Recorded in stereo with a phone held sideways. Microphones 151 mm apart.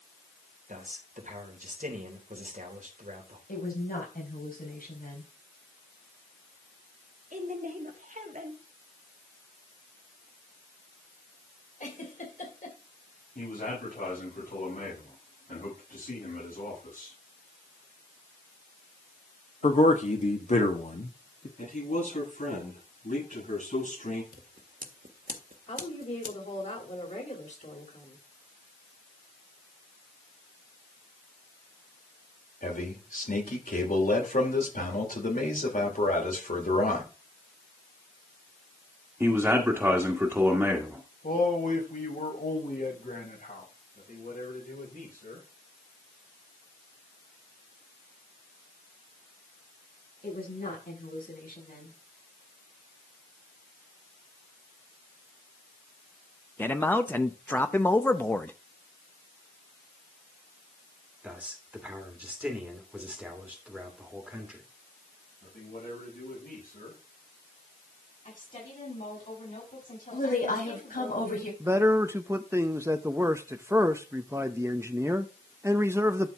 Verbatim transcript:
Thus, the power of Justinian was established throughout the... It was not an hallucination then. In the name of heaven. He was advertising for Tolomeo and hoped to see him at his office. For Gorky, the bitter one. And he was her friend, linked to her so strange. How will you be able to hold out when a regular storm comes? Heavy, snaky cable led from this panel to the maze of apparatus further on. He was advertising for Tolomeo. Oh, if we were only at Granite House. Nothing whatever to do with me, sir. It was not an hallucination then. Get him out and drop him overboard. Thus, the power of Justinian was established throughout the whole country. Nothing whatever to do with me, sir. I've studied and mulled over notebooks until... Lily, I have come over here. Better to put things at the worst at first, replied the engineer, and reserve the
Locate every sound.
0.7 s a man speaking: 60° right (ahead or behind), 3 m
3.5 s a woman speaking: 85° left, 4 m
7.3 s a woman speaking: 65° right (ahead or behind), 2 m
11.8 s a giggle: 60° left (ahead or behind), 2.5 m
13.3 s a man speaking: 65° left (ahead or behind), 5.5 m
19.6 s a man speaking: 50° left (ahead or behind), 1.3 m
21.6 s a man speaking: 60° left (ahead or behind), 7.5 m
24.3 s scissors: 70° right (ahead or behind), 1.5 m
25.7 s a woman speaking: 50° left (ahead or behind), 3 m
32.6 s a man speaking: 65° left (ahead or behind), 3 m
39.2 s a man speaking: 10° right (ahead or behind), 1.4 m
41.2 s a man speaking: 70° left (ahead or behind), 4.5 m
44.0 s a man speaking: 65° left (ahead or behind), 7.5 m
50.2 s a woman speaking: 70° left (ahead or behind), 6 m
56.6 s a man speaking: 15° left (ahead or behind), 0.6 m
61.2 s a man speaking: 10° right (ahead or behind), 2.5 m
65.4 s a man speaking: 80° left, 6 m
68.2 s a woman speaking: 65° left (ahead or behind), 5 m
70.1 s a woman speaking: 70° left (ahead or behind), 5 m
71.6 s a man speaking: 15° right (ahead or behind), 0.8 m